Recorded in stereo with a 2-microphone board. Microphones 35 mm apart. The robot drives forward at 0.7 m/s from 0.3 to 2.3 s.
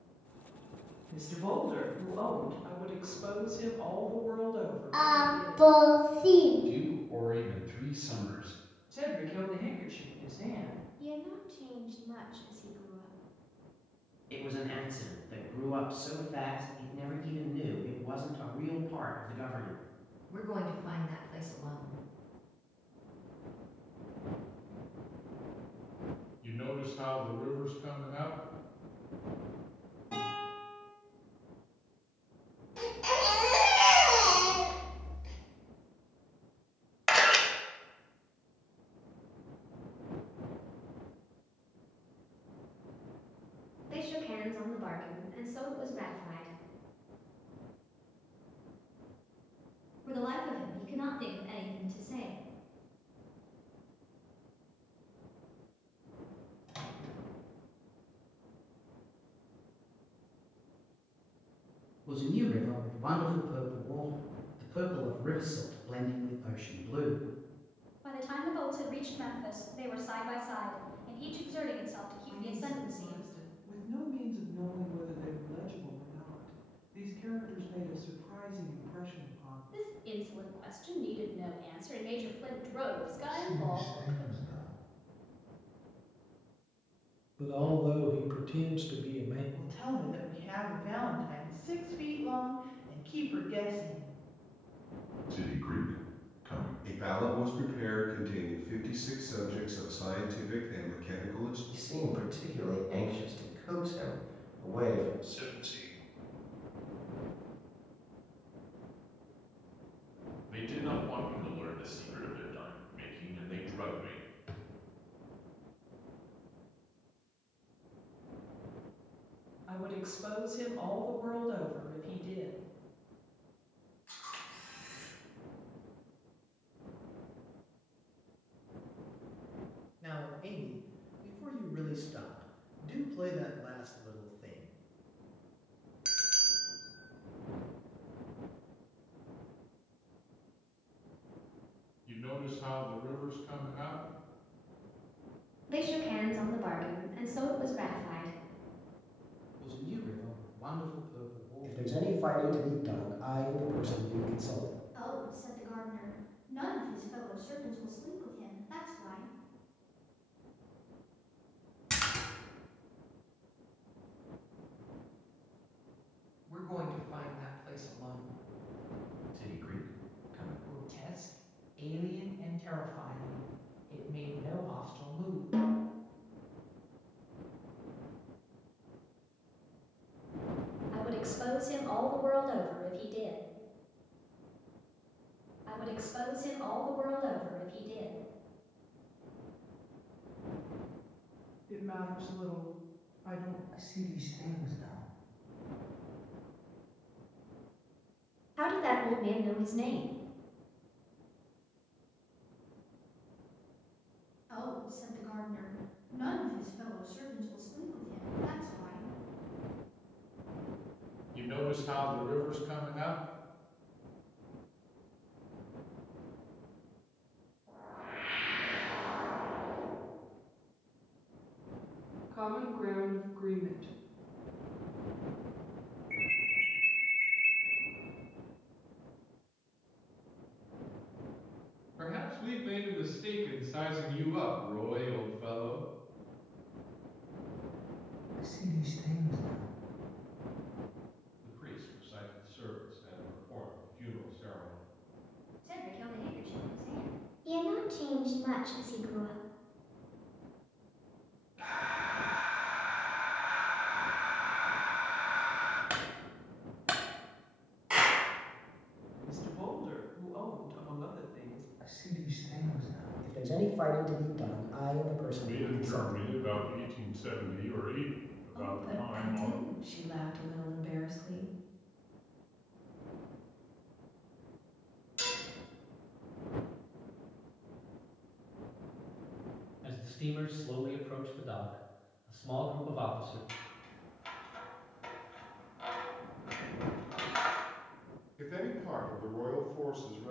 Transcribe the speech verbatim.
Mister Boulder, who owned, I would expose him all the world over, but I didn't. Apple. Two or even three summers. Cedric held the handkerchief in his hand. He had not changed much as he grew up. It was an accident that grew up so fast it never even knew it wasn't a real part of the government. We're going to find that place alone. You notice how the river's coming up? They shook hands on the bargain, and so it was ratified. For the life of him, he could not think of anything to say. Was a new river with wonderful purple water, the purple of river silt blending with ocean blue. By the time the boats had reached Memphis, they were side by side, and each exerting itself to keep I the ascendancy. With no means of knowing whether they were legible or not, these characters made a surprising impression upon me. This insolent question needed no answer, and Major Flint drove Sky and Fall forward. But although he pretends to be a man, we'll tell her that we have a Valentine six feet long and keep her guessing. City Creek, coming. A ballot was prepared containing fifty-six subjects of scientific and mechanical experience. He seemed particularly anxious to coax him away from seventeen. They did not want me to learn the secret of their diamond making, and they drugged me. I would expose him all the world over if he did. Now, Amy, before you really stop, do play that last little thing. You notice how the river's coming up? They shook hands on the bargain, and so it was ratified. Was a new river with wonderful purple water. If there's any fighting to be done, I am the person to be consulted. Oh, said the gardener, none of his fellow servants will sleep with him, that's why. We're going to find that place alone. City Creek, coming. Grotesque, alien, and terrifying. It made no hostile move. I would expose him all the world over if he did. I would expose him all the world over if he did. It matters little. I don't see these things now. How did that old man know his name? Oh, said the gardener, none of his fellow servants will sleep with him, that's why. You notice how the river's coming up? Common ground of agreement. Perhaps we've made a mistake in sizing you up, Roy, old fellow. I see these things now. The priest recited the service and performed the funeral ceremony. Cedric held a handkerchief in his hand. He had not changed much as he grew up. Mister Boulder, who owned, among other things, I see these things now. If there's any fighting to be done, I am the person to be consulted. Made in Germany about eighteen seventy or eighty. About oh, the but time I didn't, she laughed a little embarrassedly. As the steamer slowly approached the dock, a small group of officers If any part of the royal forces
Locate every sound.
1.1 s a woman speaking: 30° right (ahead or behind), 1.0 m; by 2.5 s 20° right (ahead or behind), 1.4 m
2.6 s a woman speaking: 30° right (ahead or behind), 1.4 m
4.9 s singing: 30° right (ahead or behind), 0.8 m
6.7 s a man speaking: 40° right (ahead or behind), 1.9 m
8.9 s a woman speaking: 20° right (ahead or behind), 1.6 m
11.0 s a woman speaking: 20° right (ahead or behind), 0.9 m
14.3 s a man speaking: 40° left (ahead or behind), 1.6 m
20.3 s a woman speaking: 15° left (ahead or behind), 1.6 m
26.4 s a man speaking: 40° left (ahead or behind), 1.5 m
30.1 s a guitar: 40° left (ahead or behind), 1.9 m
32.8 s a baby crying: 25° left (ahead or behind), 1.0 m
37.1 s a camera shutter: centre (ahead or behind), 0.6 m
43.9 s a woman speaking: 15° right (ahead or behind), 1.6 m
50.1 s a woman speaking: 20° left (ahead or behind), 2 m
56.7 s a microwave: 20° right (ahead or behind), 0.8 m
62.1 s a man speaking: 25° right (ahead or behind), 1.9 m
68.0 s a woman speaking: 25° left (ahead or behind), 1.3 m
72.2 s a woman speaking: 30° left (ahead or behind), 1.5 m
73.6 s a woman speaking: 45° right (ahead or behind), 1.5 m
79.7 s a woman speaking: centre (ahead or behind), 1.3 m
83.2 s a man speaking: 30° left (ahead or behind), 1.0 m
87.4 s a man speaking: 15° right (ahead or behind), 0.9 m
89.5 s a woman speaking: 40° left (ahead or behind), 1.3 m
95.3 s a man speaking: 35° left (ahead or behind), 2 m
96.8 s a man speaking: 25° left (ahead or behind), 1.3 m
101.7 s a man speaking: 15° right (ahead or behind), 1.6 m
105.2 s a man speaking: 30° right (ahead or behind), 1.7 m
110.5 s a man speaking: 10° right (ahead or behind), 1.7 m
114.5 s a drawer: 45° left (ahead or behind), 0.5 m
119.7 s a woman speaking: 15° right (ahead or behind), 1.1 m
124.1 s a camera shutter: 70° left (ahead or behind), 1.7 m
130.0 s a man speaking: 10° right (ahead or behind), 0.9 m
136.1 s a bell: 35° right (ahead or behind), 0.7 m
142.1 s a man speaking: 45° left (ahead or behind), 1.8 m
145.7 s a woman speaking: 45° right (ahead or behind), 1.5 m
149.6 s a man speaking: centre (ahead or behind), 1.3 m
151.6 s a man speaking: 10° right (ahead or behind), 1.3 m
154.9 s a woman speaking: 35° left (ahead or behind), 1.6 m
161.9 s a splash: 15° left (ahead or behind), 0.9 m
166.5 s a woman speaking: 25° left (ahead or behind), 1.5 m
169.3 s a man speaking: 40° right (ahead or behind), 1.7 m
170.7 s a woman speaking: 30° left (ahead or behind), 1.3 m
175.5 s a snare drum: 40° right (ahead or behind), 1.3 m
180.9 s a woman speaking: 5° right (ahead or behind), 0.9 m
185.7 s a woman speaking: 40° right (ahead or behind), 1.5 m
191.7 s a woman speaking: 15° left (ahead or behind), 1.3 m
193.7 s a man speaking: 25° right (ahead or behind), 1.4 m
198.6 s a woman speaking: 5° right (ahead or behind), 0.9 m
204.5 s a woman speaking: 40° left (ahead or behind), 1.4 m
211.3 s a man speaking: 15° right (ahead or behind), 1.3 m
217.7 s a whoosh: 35° right (ahead or behind), 1.2 m
222.3 s a woman speaking: 45° right (ahead or behind), 1.4 m
226.1 s an alarm: centre (ahead or behind), 2 m
232.0 s a man speaking: 30° right (ahead or behind), 1.8 m
238.4 s a man speaking: 10° left (ahead or behind), 1.1 m
241.4 s a man speaking: 15° right (ahead or behind), 2 m
245.6 s a woman speaking: 45° right (ahead or behind), 1.3 m
247.4 s a woman speaking: 25° left (ahead or behind), 1.0 m
251.6 s breathing: 50° right (ahead or behind), 1.2 m
255.9 s a clunk: 55° right (ahead or behind), 0.6 m
257.9 s a clap: 35° right (ahead or behind), 1.9 m
259.2 s a woman speaking: 10° right (ahead or behind), 1.0 m
261.8 s a man speaking: 45° left (ahead or behind), 2.0 m
263.2 s a man speaking: 5° right (ahead or behind), 1.1 m
265.5 s a man speaking: 20° left (ahead or behind), 1.1 m
268.6 s a woman speaking: 10° right (ahead or behind), 1.5 m
275.2 s dishes clattering: 70° left (ahead or behind), 1.8 m
279.8 s a man speaking: 35° left (ahead or behind), 1.4 m
283.5 s scissors: 20° left (ahead or behind), 0.7 m
288.4 s a man speaking: centre (ahead or behind), 1.3 m